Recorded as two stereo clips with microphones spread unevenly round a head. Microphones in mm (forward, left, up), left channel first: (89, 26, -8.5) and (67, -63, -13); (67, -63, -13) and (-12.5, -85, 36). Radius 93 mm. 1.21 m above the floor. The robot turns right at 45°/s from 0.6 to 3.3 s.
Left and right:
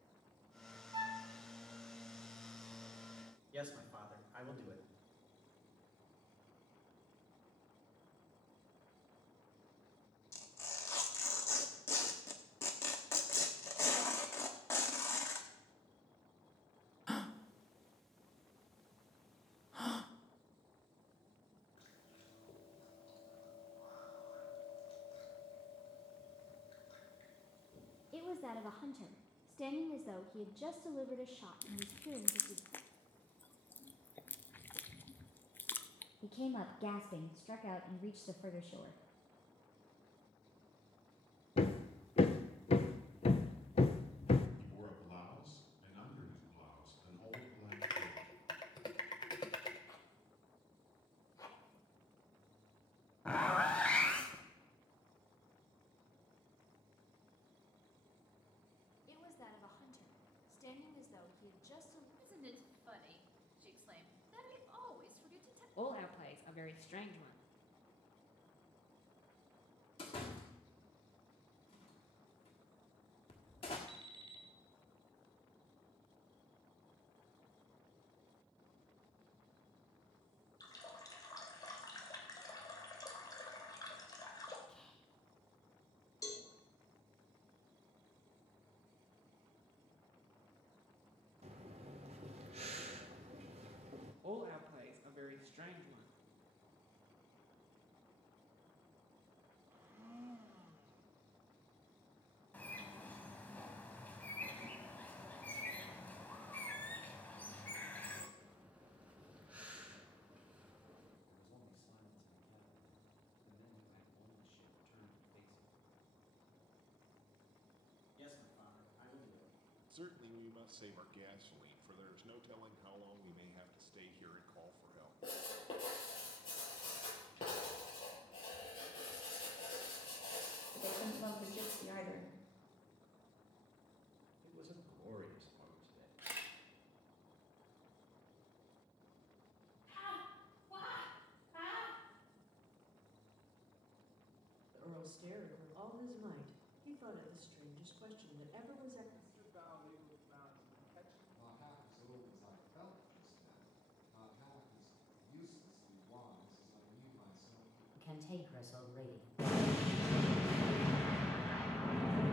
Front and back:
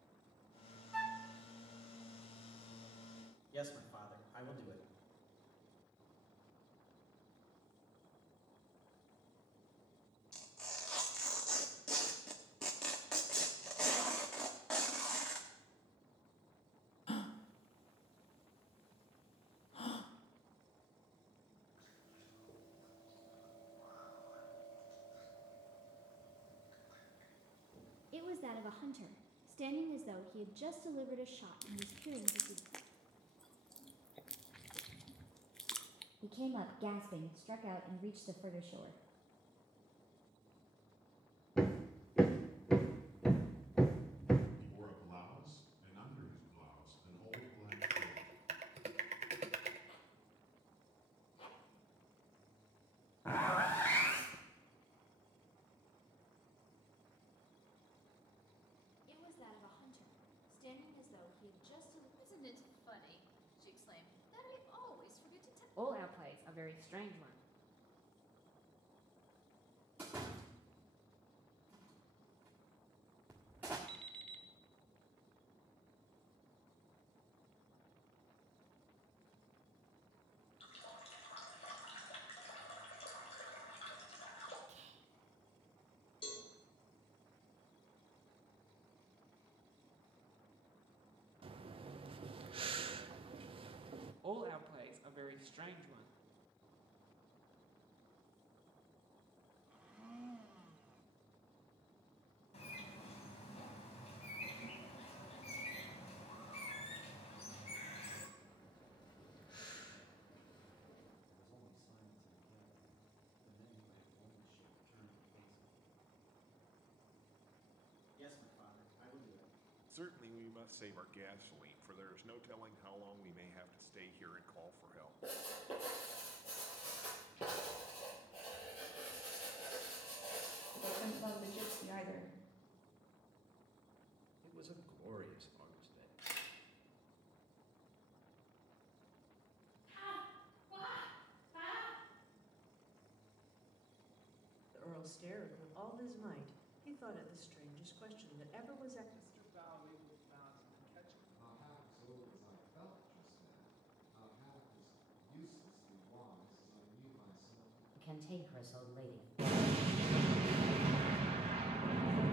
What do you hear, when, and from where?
0.9 s a flute: 70° right, 1.8 m; by 1.2 s 55° right, 1.8 m
3.5 s a man speaking: 25° right, 4.5 m
10.3 s tearing paper: 130° left, 0.8 m
17.1 s a gasp: 10° right, 0.8 m
21.8 s chewing: 70° left, 3 m
28.1 s a woman speaking: 170° left, 0.5 m
31.6 s crushing: 20° left, 0.6 m
36.2 s a woman speaking: 130° left, 0.6 m
41.6 s hammering: 85° left, 0.7 m
44.6 s a man speaking: 70° left, 6.5 m
47.3 s typing on a keyboard: 145° left, 0.5 m
49.9 s a zipper: 25° left, 2 m
53.2 s a zipper: 135° left, 1.1 m
59.1 s a woman speaking: 25° left, 2 m
62.2 s a woman speaking: 30° right, 2.5 m
65.8 s a woman speaking: 110° left, 1.0 m
70.0 s a door slam: 125° left, 1.5 m
73.9 s an alarm clock: 70° right, 2.5 m
80.6 s a running tap: 30° left, 3 m
84.7 s whispering: 165° left, 0.6 m
86.2 s a cowbell: 25° left, 3.5 m
91.4 s breathing: 140° right, 0.7 m
94.2 s a woman speaking: 140° right, 1.5 m
99.7 s a blender: 165° right, 1.0 m
102.5 s a bird: 10° left, 2 m
108.4 s breathing: 30° right, 3 m
111.3 s a man speaking: 70° left, 3.5 m
118.2 s a man speaking: 60° left, 6 m
119.9 s a man speaking: 85° right, 1.1 m
125.2 s writing: 50° left, 7.5 m
130.7 s a woman speaking: 25° left, 5.5 m
134.4 s a man speaking: 140° right, 1.9 m
136.2 s a camera shutter: 40° right, 2.5 m
139.9 s a scream: 20° left, 6.5 m
144.7 s a woman speaking: 65° right, 2 m
149.1 s a woman speaking: 170° right, 1.5 m
151.3 s a man speaking: 30° left, 8 m
157.9 s a woman speaking: 20° left, 4.5 m
159.4 s an explosion: 155° left, 1.0 m